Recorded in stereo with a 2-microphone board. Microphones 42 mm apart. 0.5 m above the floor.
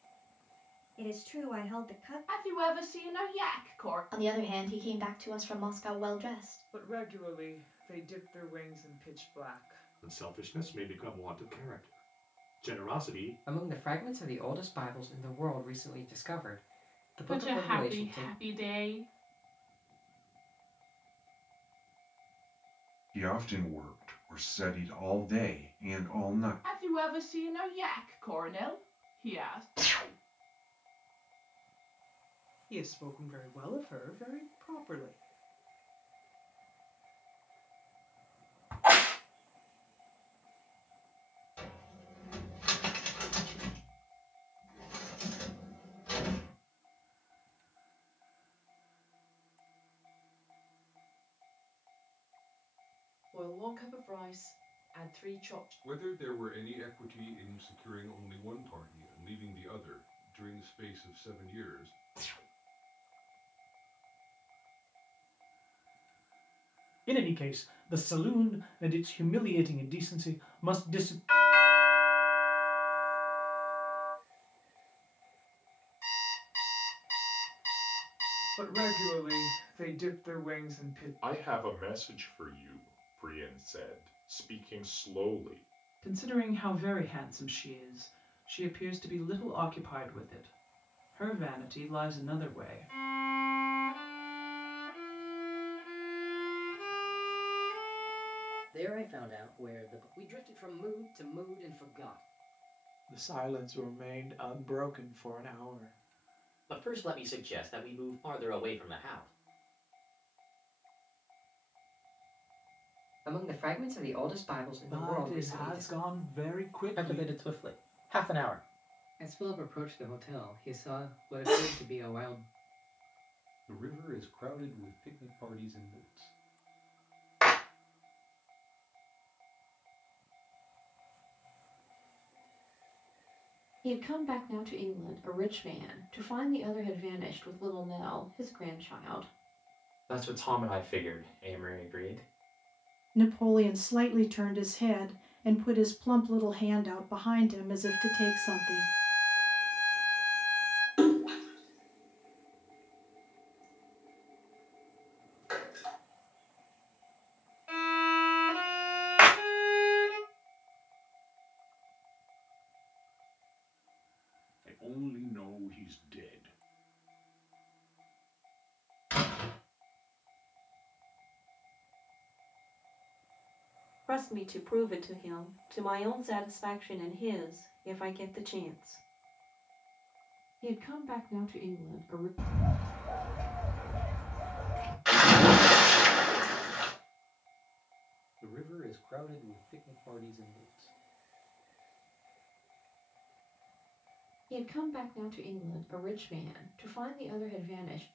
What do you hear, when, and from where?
1.0 s a woman speaking: 45° left (ahead or behind), 1.8 m
2.3 s a woman speaking: 45° left (ahead or behind), 1.3 m
4.1 s a woman speaking: 25° right (ahead or behind), 1.2 m
6.7 s a woman speaking: 15° left (ahead or behind), 1.0 m
10.0 s a man speaking: 15° left (ahead or behind), 1.9 m
13.5 s a man speaking: 35° left (ahead or behind), 0.8 m
17.3 s a woman speaking: 20° right (ahead or behind), 1.0 m
23.1 s a man speaking: centre (ahead or behind), 1.2 m
26.6 s a woman speaking: centre (ahead or behind), 1.4 m
29.8 s a gunshot: 25° left (ahead or behind), 1.5 m
32.7 s a woman speaking: 25° left (ahead or behind), 0.7 m
38.7 s a crack: 45° right (ahead or behind), 0.7 m
41.6 s a cupboard door: 40° left (ahead or behind), 1.5 m
53.3 s a woman speaking: 15° left (ahead or behind), 1.7 m
55.8 s a man speaking: 55° left (ahead or behind), 1.8 m
62.1 s a gunshot: 50° left (ahead or behind), 1.6 m
67.1 s a man speaking: 35° left (ahead or behind), 0.8 m
71.3 s a doorbell: 10° left (ahead or behind), 1.6 m
76.0 s an alarm clock: 85° left, 1.6 m
78.6 s a woman speaking: centre (ahead or behind), 1.1 m
81.2 s a man speaking: 20° right (ahead or behind), 0.9 m
86.0 s a woman speaking: 50° left (ahead or behind), 2.0 m
92.9 s a violin: 30° left (ahead or behind), 1.4 m
98.7 s a man speaking: 25° right (ahead or behind), 0.7 m
100.2 s a man speaking: 15° left (ahead or behind), 1.0 m
103.1 s a woman speaking: 5° right (ahead or behind), 0.7 m
106.7 s a man speaking: 40° left (ahead or behind), 1.3 m
113.2 s a man speaking: 15° right (ahead or behind), 1.3 m
114.9 s a man speaking: 30° left (ahead or behind), 1.0 m
117.0 s a man speaking: 25° left (ahead or behind), 1.0 m
119.2 s a man speaking: 5° left (ahead or behind), 1.6 m
121.5 s a sneeze: 20° left (ahead or behind), 1.8 m
123.7 s a man speaking: 30° right (ahead or behind), 0.8 m
127.4 s a clap: 15° left (ahead or behind), 0.6 m
133.8 s a woman speaking: 10° right (ahead or behind), 1.3 m
140.1 s a man speaking: 20° left (ahead or behind), 1.3 m
143.2 s a woman speaking: 20° right (ahead or behind), 0.7 m
147.8 s a violin: 85° left, 0.7 m
151.0 s a splash: 15° right (ahead or behind), 1.4 m
157.7 s a violin: 40° right (ahead or behind), 0.7 m
159.2 s a clap: 30° right (ahead or behind), 0.5 m
164.7 s a man speaking: 5° left (ahead or behind), 0.7 m
169.1 s a door slam: 50° left (ahead or behind), 1.4 m
174.1 s a woman speaking: 30° left (ahead or behind), 1.3 m
180.6 s a woman speaking: 45° left (ahead or behind), 1.8 m
182.4 s a bird: 25° left (ahead or behind), 1.8 m
185.1 s a splash: 5° right (ahead or behind), 1.1 m
188.4 s a man speaking: 25° left (ahead or behind), 1.0 m
194.5 s a woman speaking: 15° left (ahead or behind), 1.8 m